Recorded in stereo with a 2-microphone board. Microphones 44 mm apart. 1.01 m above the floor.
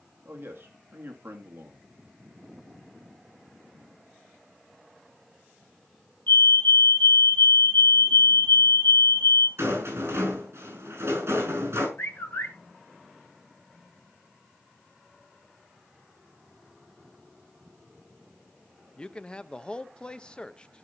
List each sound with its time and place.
0.2 s a man speaking: 55° right (ahead or behind), 2.0 m
6.3 s a fire alarm: 40° left (ahead or behind), 2 m
9.6 s a rattle: 65° right (ahead or behind), 5.5 m
12.0 s a bird: 50° left (ahead or behind), 3.5 m
19.0 s a man speaking: 20° left (ahead or behind), 0.7 m